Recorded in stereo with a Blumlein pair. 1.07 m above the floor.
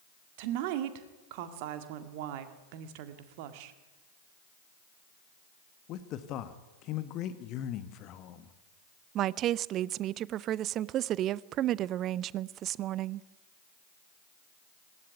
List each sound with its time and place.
0.4 s a woman speaking: 45° right, 2.0 m
5.9 s a man speaking: 35° left, 1.3 m
9.2 s a woman speaking: 35° right, 0.5 m